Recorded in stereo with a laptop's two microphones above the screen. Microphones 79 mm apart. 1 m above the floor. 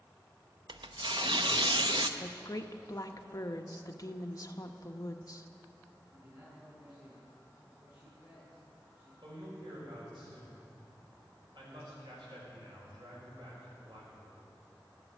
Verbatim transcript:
Like great black birds, the demons haunt the woods. Oh, you'll hear about it soon. I must catch Effie now and drag her back to the Blackwood.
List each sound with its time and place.
0.7 s tearing paper: 80° right, 0.7 m
2.2 s a woman speaking: 45° left (ahead or behind), 1.1 m
6.1 s a man speaking: 35° right (ahead or behind), 7.5 m
9.2 s a man speaking: 80° right, 5.5 m